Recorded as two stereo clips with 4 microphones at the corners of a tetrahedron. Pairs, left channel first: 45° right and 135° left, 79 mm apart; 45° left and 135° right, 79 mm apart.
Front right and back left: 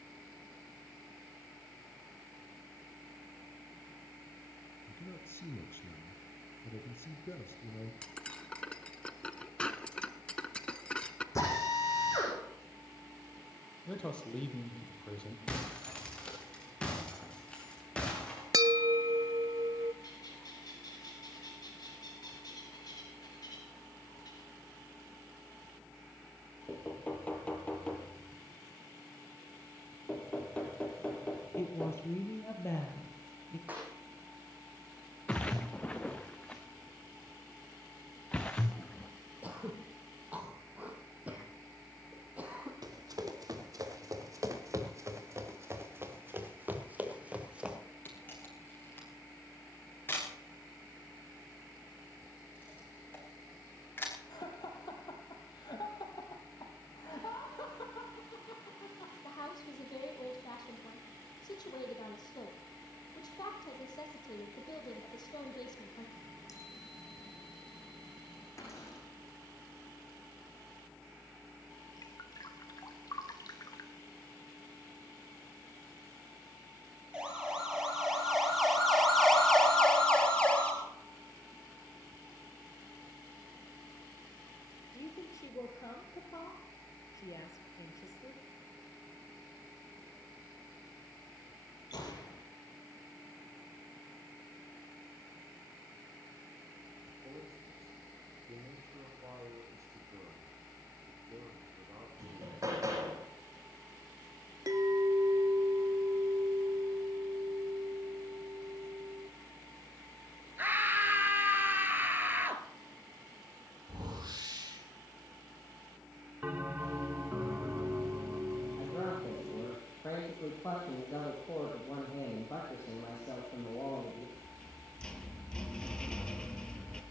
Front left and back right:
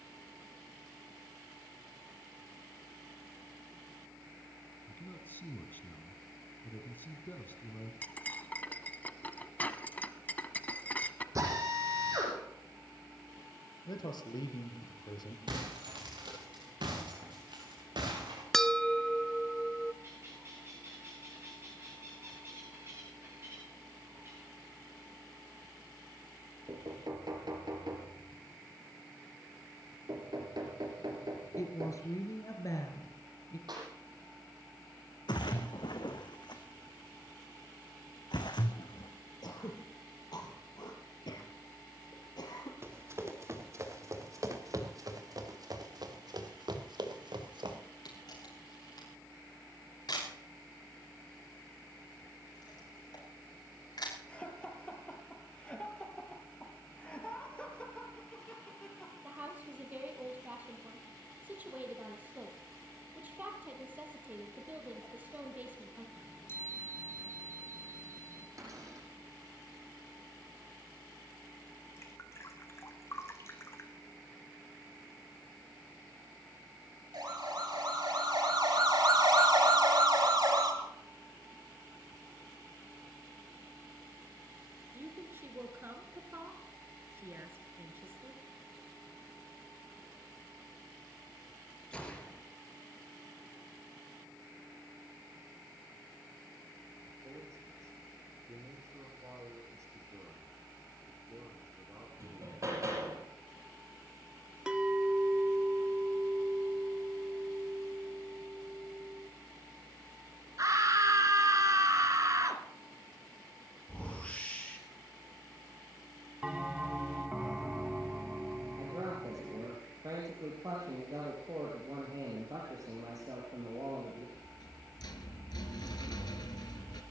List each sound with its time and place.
4.9 s a man speaking: 10° right, 1.6 m
8.0 s cutlery clinking: 10° left, 0.8 m
11.3 s a drill: 90° right, 8.5 m
13.9 s a man speaking: 30° left, 3 m
15.5 s breaking glass: 120° right, 7 m
18.5 s a bell: 130° left, 0.6 m
20.0 s a bird: 80° right, 6 m
26.7 s knocking: 120° right, 3 m
31.6 s a woman speaking: 5° left, 3 m
33.7 s a clap: 155° right, 7 m
35.3 s a splash: 30° left, 2.0 m
39.4 s throat clearing: 65° left, 3.5 m
42.8 s running footsteps: 165° left, 4 m; by 47.8 s 150° right, 3 m
48.0 s a camera shutter: 20° left, 7 m
54.3 s laughter: 30° right, 4 m
59.2 s a woman speaking: 70° right, 5 m
66.2 s a chime: 15° right, 3.5 m
68.6 s a cupboard door: 95° right, 8 m
72.0 s dripping: 10° right, 2 m
77.1 s a siren: 150° right, 4.5 m; by 80.7 s 115° right, 3.5 m
84.9 s a woman speaking: 80° right, 3 m
91.9 s a gunshot: 30° right, 3.5 m
97.2 s a man speaking: straight behind, 4.5 m
102.2 s hammering: straight behind, 6 m
104.7 s a clink: 150° left, 1.1 m
110.6 s a scream: 165° right, 1.9 m
113.9 s a whoosh: 115° left, 4.5 m
116.4 s a bell: 160° left, 0.9 m
118.8 s a man speaking: 100° right, 4.5 m
124.3 s a rattle: 30° left, 1.3 m